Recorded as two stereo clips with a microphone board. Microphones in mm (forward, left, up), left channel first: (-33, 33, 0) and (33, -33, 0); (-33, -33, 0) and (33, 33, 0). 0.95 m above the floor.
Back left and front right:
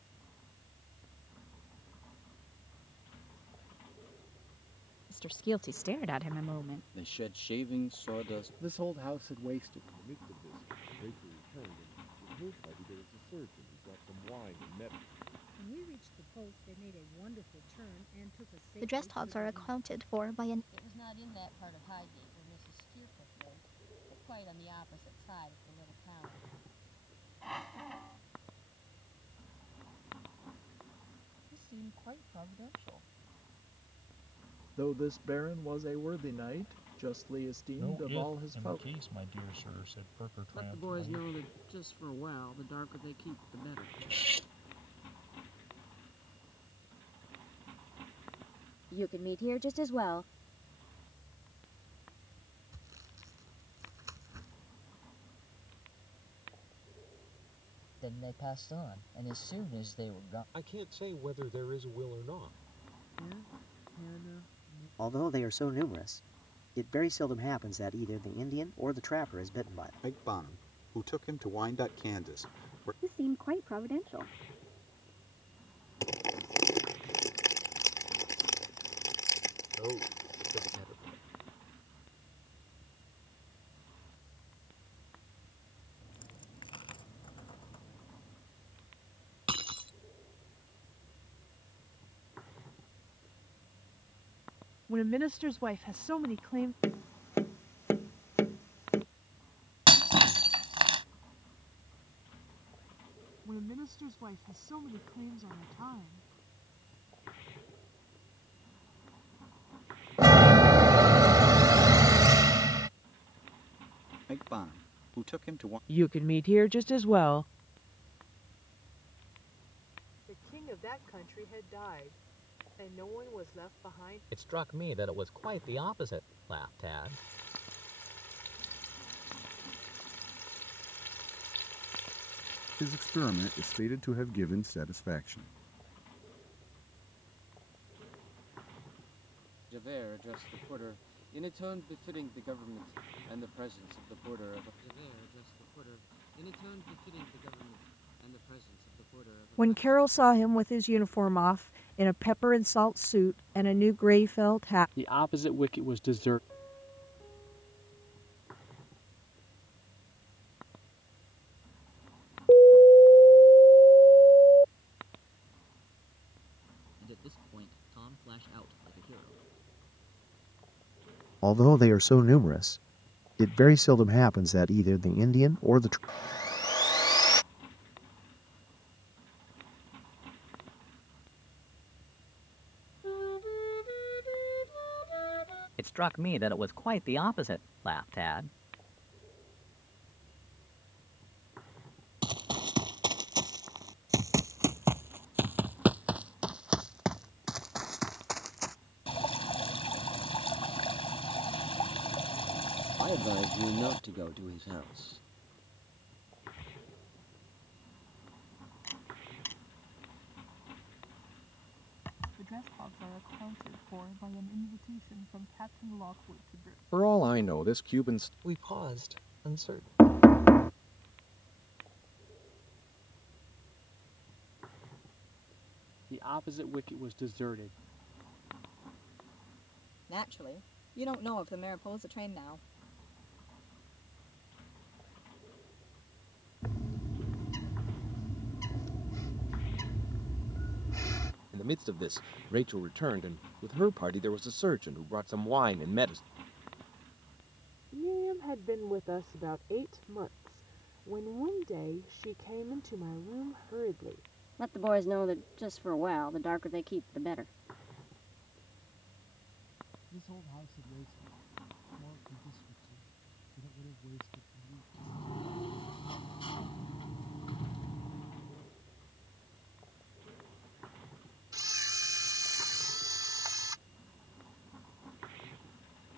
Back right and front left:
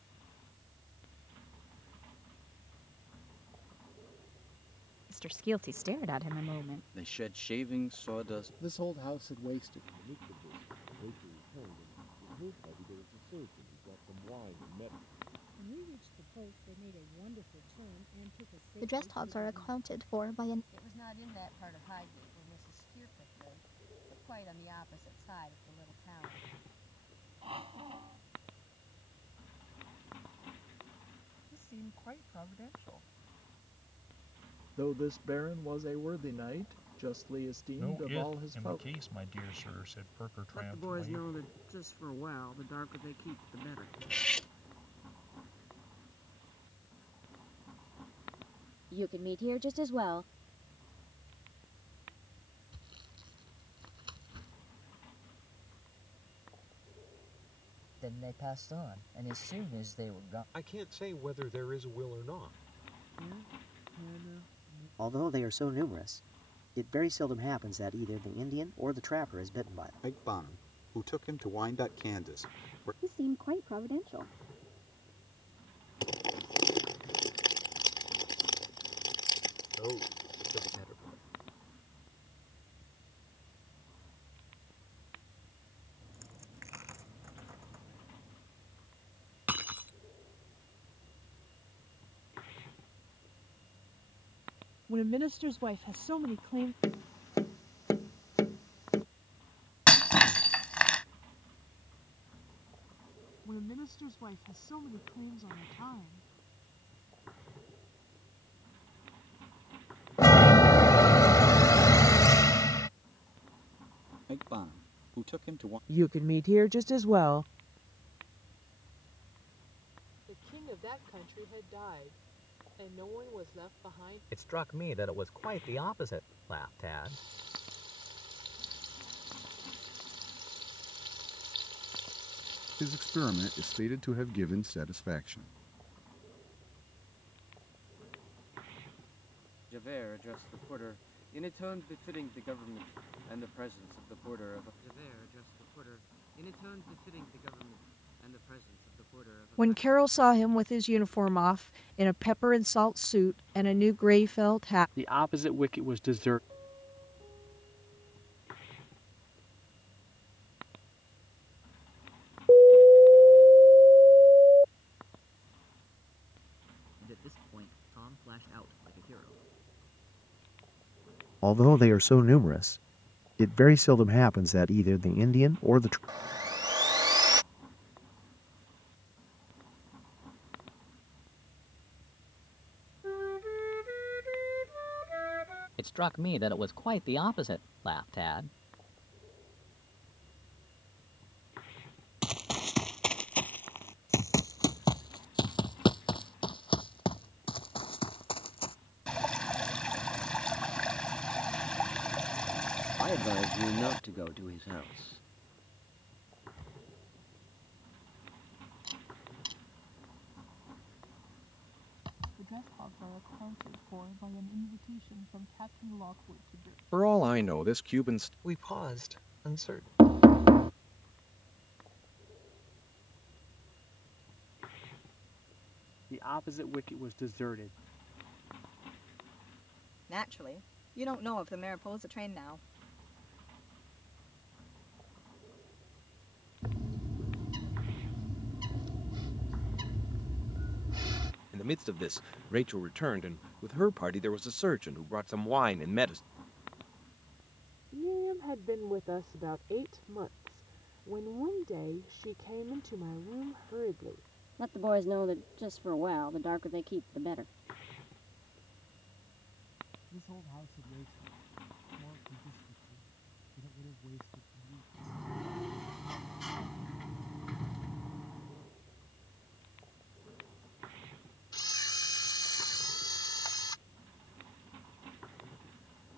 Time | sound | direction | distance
5.1 | a woman speaking | 130° left | ?
6.9 | a man speaking | 145° left | ?
8.6 | a man speaking | 115° right | ?
9.9 | a man speaking | 55° left | ?
15.6 | a woman speaking | 50° left | ?
18.8 | a woman speaking | 140° right | ?
20.7 | a woman speaking | 170° left | ?
27.4 | a squeak | 45° left | ?
31.5 | a woman speaking | 70° right | ?
34.8 | a man speaking | straight ahead | ?
37.8 | a man speaking | 45° right | ?
40.5 | a woman speaking | 165° left | ?
44.0 | cutlery clinking | 55° right | ?
48.9 | a woman speaking | 85° left | ?
52.7 | sawing | 10° left | ?
58.0 | a man speaking | 100° left | ?
60.5 | a man speaking | 40° right | ?
63.2 | a woman speaking | 85° left | ?
65.0 | a man speaking | 90° left | ?
70.0 | a man speaking | straight behind | ?
73.0 | a woman speaking | 25° left | ?
76.0 | crushing | 170° right | ?
79.8 | a man speaking | 85° right | ?
86.0 | a dropped coin | 105° left | ?
89.5 | breaking glass | 25° right | ?
94.9 | a woman speaking | 35° left | ?
96.8 | tapping | 175° right | ?
99.9 | breaking glass | 55° right | ?
103.5 | a woman speaking | 90° right | ?
110.2 | a chime | 85° right | ?
114.3 | a man speaking | 35° left | ?
115.9 | a woman speaking | 70° left | ?
120.3 | a woman speaking | 80° left | ?
124.3 | a man speaking | 75° right | ?
127.0 | frying | 70° left | ?
132.8 | a man speaking | 110° left | ?
139.7 | a man speaking | 70° right | ?
144.8 | a man speaking | 155° left | ?
149.6 | a woman speaking | 145° left | ?
155.0 | a man speaking | 125° left | ?
156.5 | a piano | 70° left | ?
162.5 | an alarm | 100° left | ?
167.0 | a man speaking | 15° right | ?
171.4 | a man speaking | 170° left | ?
176.1 | sawing | 90° left | ?
183.0 | a flute | 115° left | ?
185.8 | a man speaking | 160° right | ?
192.2 | running footsteps | 35° right | ?
199.1 | dripping | 145° left | ?
203.0 | a man speaking | 60° right | ?
206.6 | a camera shutter | 70° left | ?
212.4 | a woman speaking | 15° left | ?
216.9 | a man speaking | 130° left | ?
218.4 | a woman speaking | 50° right | ?
220.0 | knocking | 70° left | ?
226.1 | a man speaking | 75° right | ?
230.1 | a woman speaking | 145° left | ?
236.6 | a bird | 85° left | ?
241.5 | a man speaking | 35° right | ?
247.9 | a woman speaking | straight ahead | ?
254.6 | a woman speaking | 45° left | ?
260.1 | a man speaking | 160° left | ?
264.9 | a sliding door | 130° left | ?
271.5 | a camera shutter | 95° right | ?